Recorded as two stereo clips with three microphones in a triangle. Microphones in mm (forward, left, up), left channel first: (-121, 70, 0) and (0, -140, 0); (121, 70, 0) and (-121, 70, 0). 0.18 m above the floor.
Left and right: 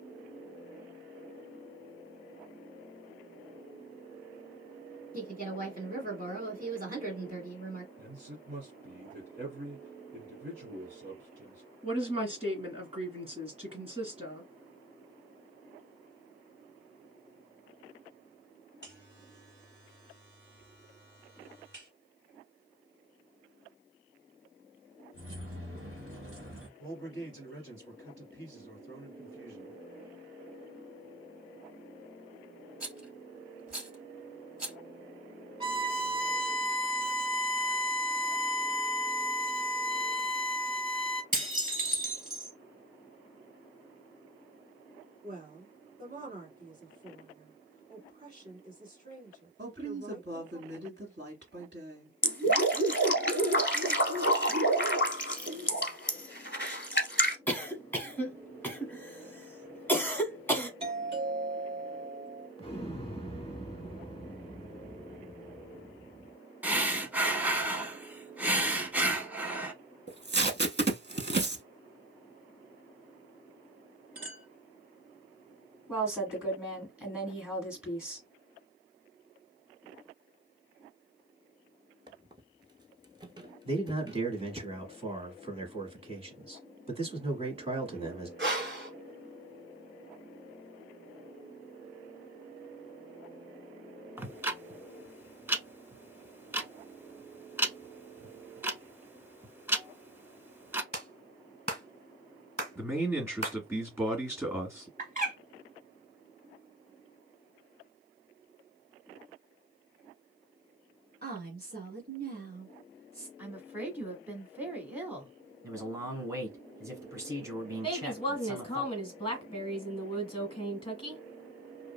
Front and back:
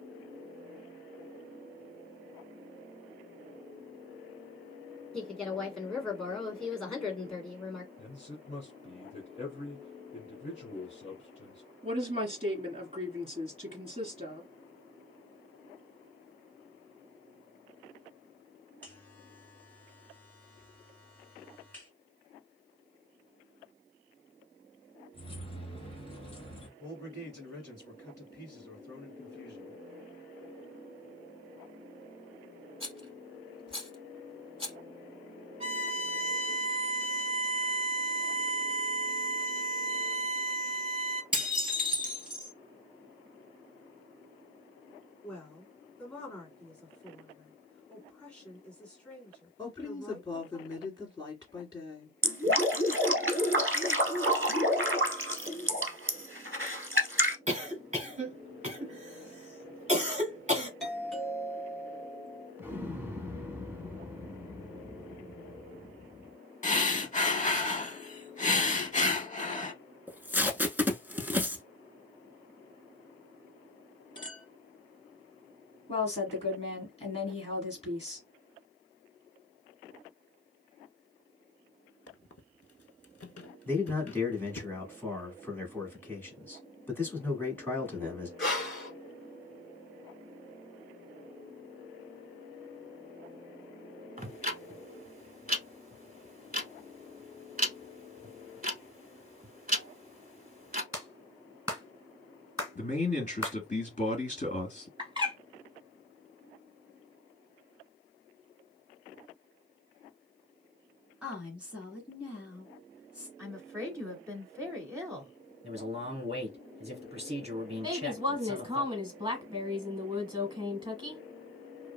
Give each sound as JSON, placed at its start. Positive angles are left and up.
{"t": 5.1, "sound": "a woman speaking", "azimuth_deg": -85, "distance_m": 1.7}
{"t": 8.0, "sound": "a man speaking", "azimuth_deg": -45, "distance_m": 1.3}
{"t": 11.8, "sound": "a woman speaking", "azimuth_deg": -120, "distance_m": 1.8}
{"t": 18.8, "sound": "a buzzer", "azimuth_deg": -80, "distance_m": 2.5}
{"t": 25.1, "sound": "keys jangling", "azimuth_deg": -65, "distance_m": 1.7}
{"t": 26.8, "sound": "a man speaking", "azimuth_deg": -70, "distance_m": 1.8}
{"t": 32.8, "sound": "a rattle", "azimuth_deg": -115, "distance_m": 1.5}
{"t": 35.6, "sound": "a violin", "azimuth_deg": -125, "distance_m": 0.6}
{"t": 41.3, "sound": "dishes clattering", "azimuth_deg": -115, "distance_m": 2.0}
{"t": 45.2, "sound": "a woman speaking", "azimuth_deg": -85, "distance_m": 2.0}
{"t": 49.6, "sound": "a woman speaking", "azimuth_deg": -70, "distance_m": 2.5}
{"t": 52.2, "sound": "dripping", "azimuth_deg": 155, "distance_m": 0.8}
{"t": 57.5, "sound": "a cough", "azimuth_deg": -165, "distance_m": 1.2}
{"t": 60.8, "sound": "a doorbell", "azimuth_deg": -85, "distance_m": 1.9}
{"t": 62.6, "sound": "an explosion", "azimuth_deg": 110, "distance_m": 0.6}
{"t": 66.6, "sound": "breathing", "azimuth_deg": 15, "distance_m": 0.6}
{"t": 70.1, "sound": "tape being pulled", "azimuth_deg": -100, "distance_m": 0.6}
{"t": 74.2, "sound": "a clink", "azimuth_deg": -70, "distance_m": 1.8}
{"t": 75.9, "sound": "a woman speaking", "azimuth_deg": 20, "distance_m": 1.5}
{"t": 82.1, "sound": "a squeak", "azimuth_deg": 10, "distance_m": 0.5}
{"t": 83.7, "sound": "a man speaking", "azimuth_deg": -70, "distance_m": 1.2}
{"t": 88.4, "sound": "breathing", "azimuth_deg": -30, "distance_m": 0.9}
{"t": 94.2, "sound": "ticking", "azimuth_deg": -140, "distance_m": 0.6}
{"t": 100.9, "sound": "a clap", "azimuth_deg": 125, "distance_m": 1.4}
{"t": 102.8, "sound": "a man speaking", "azimuth_deg": 10, "distance_m": 1.9}
{"t": 105.0, "sound": "a bird", "azimuth_deg": -115, "distance_m": 1.4}
{"t": 111.2, "sound": "a woman speaking", "azimuth_deg": -95, "distance_m": 1.5}
{"t": 113.4, "sound": "a woman speaking", "azimuth_deg": -130, "distance_m": 1.0}
{"t": 115.6, "sound": "a man speaking", "azimuth_deg": -135, "distance_m": 1.4}
{"t": 117.8, "sound": "a woman speaking", "azimuth_deg": 145, "distance_m": 1.4}